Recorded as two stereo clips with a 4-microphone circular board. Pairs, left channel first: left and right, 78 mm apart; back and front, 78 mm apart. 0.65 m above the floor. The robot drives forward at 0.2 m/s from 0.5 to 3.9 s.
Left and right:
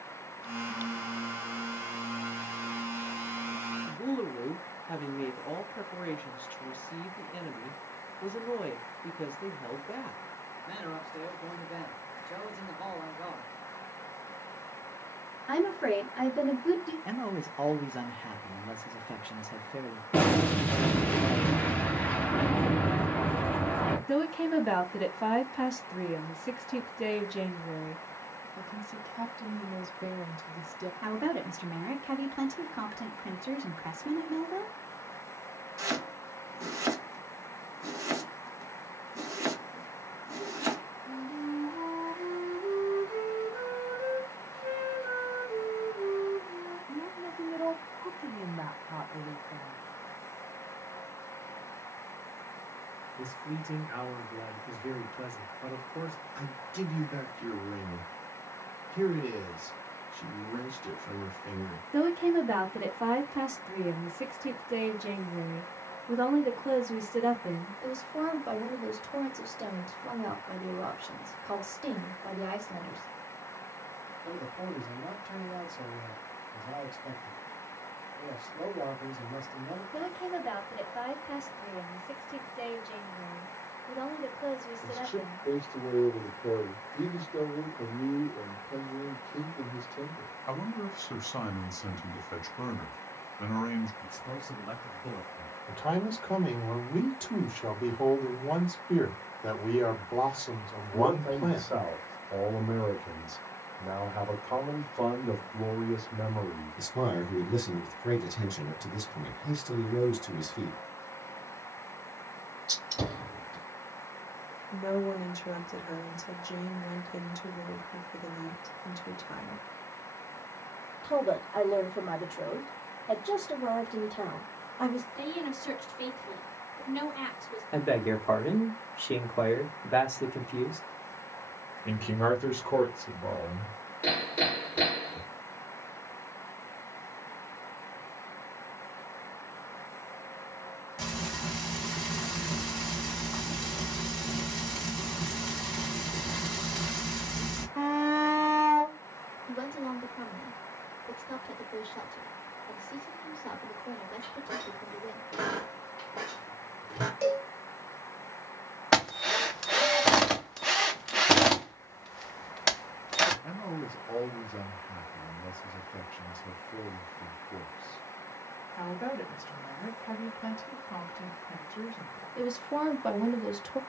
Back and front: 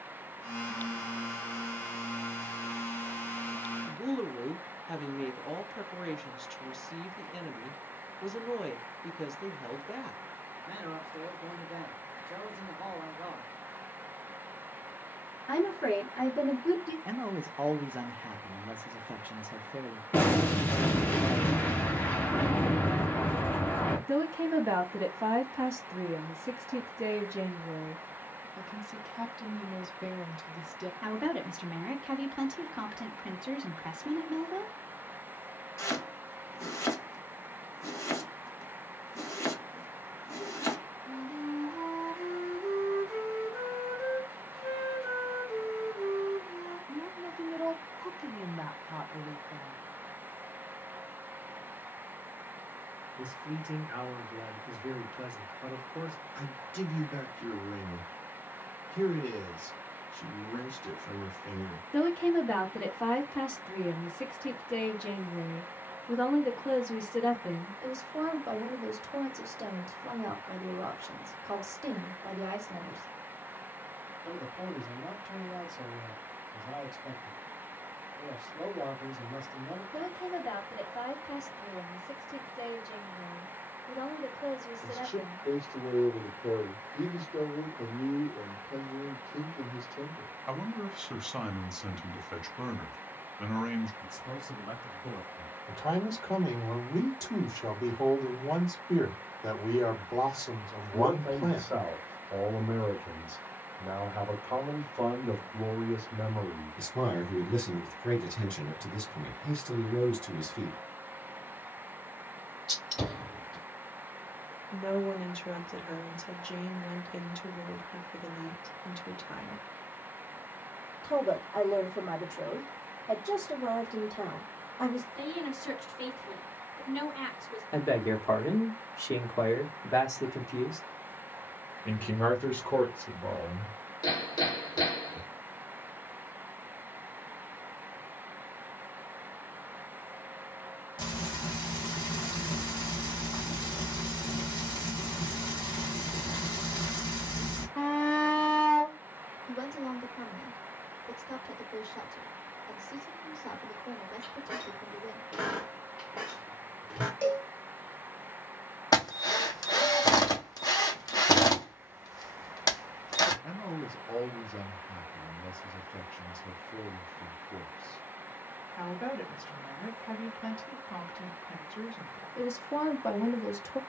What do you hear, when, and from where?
3.9 s a woman speaking: 105° left, 0.5 m; by 10.2 s 110° left, 0.5 m
10.6 s a man speaking: 15° left, 1.2 m
15.5 s a woman speaking: 155° left, 1.7 m
17.1 s a man speaking: 35° right, 0.5 m
20.1 s an explosion: 140° left, 0.6 m
24.1 s a woman speaking: straight ahead, 0.9 m
28.6 s a woman speaking: 80° right, 0.7 m
31.0 s a woman speaking: 70° right, 0.8 m
35.8 s chopping: 130° right, 0.7 m
41.1 s a flute: 90° right, 0.8 m
46.9 s a woman speaking: 85° right, 0.6 m
53.2 s a man speaking: 65° right, 0.7 m
56.4 s a man speaking: 130° right, 1.3 m
61.9 s a woman speaking: 115° right, 0.9 m
67.8 s a woman speaking: 40° right, 0.9 m
74.2 s a man speaking: 95° right, 1.3 m
79.9 s a woman speaking: 170° right, 1.5 m
84.8 s a man speaking: 145° left, 1.8 m
90.5 s a man speaking: 80° left, 0.7 m
94.0 s a man speaking: 160° left, 2.5 m
95.7 s a man speaking: 160° left, 1.5 m
100.9 s a man speaking: 55° right, 1.1 m
106.8 s a man speaking: 115° left, 2 m
112.7 s a gunshot: 90° right, 1.4 m
114.7 s a woman speaking: 110° left, 0.8 m
121.0 s a woman speaking: 155° left, 1.6 m
125.2 s a woman speaking: 140° left, 1.9 m
127.7 s a man speaking: 145° left, 1.0 m
131.8 s a man speaking: 130° left, 1.0 m
134.0 s hammering: 155° left, 1.5 m
141.0 s frying: 170° left, 1.6 m
147.8 s a shout: 120° right, 0.7 m
149.5 s a woman speaking: 160° left, 2 m
154.2 s a squeak: 75° right, 1.0 m
157.2 s a cowbell: 50° right, 1.2 m
158.9 s a drill: 170° left, 0.7 m
163.4 s a man speaking: 135° left, 0.6 m
168.8 s a woman speaking: 120° left, 0.9 m
172.4 s a woman speaking: 155° right, 0.6 m